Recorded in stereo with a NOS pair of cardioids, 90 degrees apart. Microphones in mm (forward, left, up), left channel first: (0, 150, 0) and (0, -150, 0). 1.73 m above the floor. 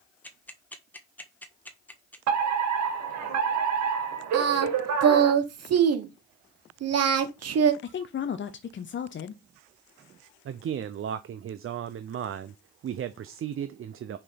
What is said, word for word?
Appelsin. Latch. I think Ronald ought to be consulted. Again, locking his arm in mine, we had proceeded into the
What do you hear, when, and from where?
0.2 s ticking: 5° left, 1.4 m
2.3 s a fire alarm: 70° right, 1.8 m
4.3 s singing: 55° right, 1.3 m
7.8 s a woman speaking: 40° left, 0.7 m
10.4 s a man speaking: 45° right, 0.6 m